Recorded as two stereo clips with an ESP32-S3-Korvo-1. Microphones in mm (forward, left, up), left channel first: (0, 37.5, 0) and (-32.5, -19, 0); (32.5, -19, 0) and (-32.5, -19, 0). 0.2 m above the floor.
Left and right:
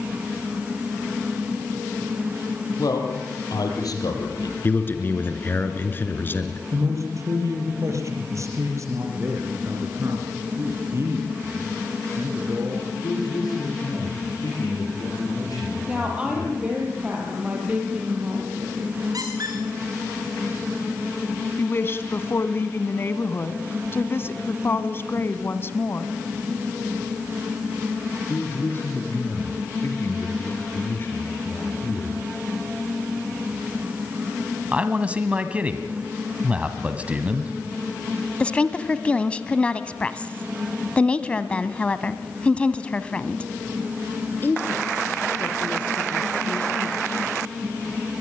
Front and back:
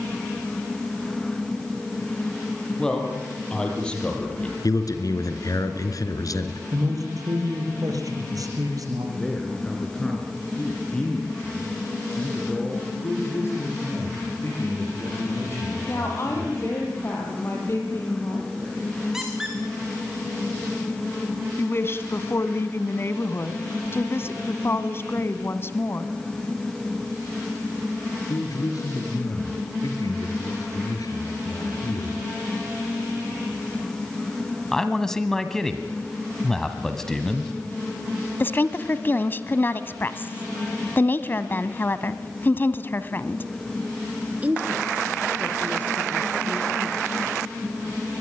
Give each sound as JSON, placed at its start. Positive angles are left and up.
{"t": 2.8, "sound": "a man speaking", "azimuth_deg": 80, "distance_m": 7.5}
{"t": 4.6, "sound": "a man speaking", "azimuth_deg": 5, "distance_m": 2.5}
{"t": 6.7, "sound": "a man speaking", "azimuth_deg": -155, "distance_m": 6.5}
{"t": 9.2, "sound": "a man speaking", "azimuth_deg": -75, "distance_m": 3.0}
{"t": 13.0, "sound": "a man speaking", "azimuth_deg": 55, "distance_m": 8.5}
{"t": 15.9, "sound": "a woman speaking", "azimuth_deg": -45, "distance_m": 7.0}
{"t": 19.1, "sound": "a squeak", "azimuth_deg": -95, "distance_m": 3.5}
{"t": 21.6, "sound": "a woman speaking", "azimuth_deg": 30, "distance_m": 1.7}
{"t": 28.3, "sound": "a man speaking", "azimuth_deg": 10, "distance_m": 3.0}
{"t": 34.7, "sound": "a man speaking", "azimuth_deg": -75, "distance_m": 1.4}
{"t": 38.4, "sound": "a woman speaking", "azimuth_deg": 5, "distance_m": 1.2}
{"t": 44.4, "sound": "a woman speaking", "azimuth_deg": 115, "distance_m": 2.5}